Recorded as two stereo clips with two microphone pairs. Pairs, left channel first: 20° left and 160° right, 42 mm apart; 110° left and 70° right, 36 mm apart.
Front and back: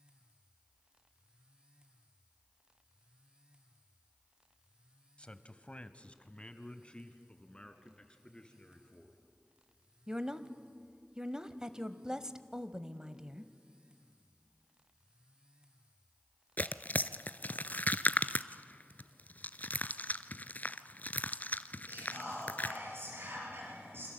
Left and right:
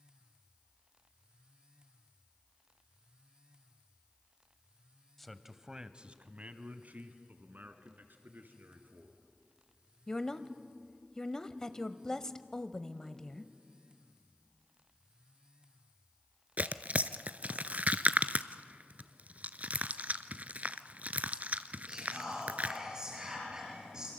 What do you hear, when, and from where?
5.2 s a man speaking: 30° left, 1.0 m; by 9.2 s 50° right, 3.5 m
10.1 s a woman speaking: 150° left, 0.9 m
16.6 s tearing paper: 30° right, 0.6 m
21.9 s whispering: 140° right, 6 m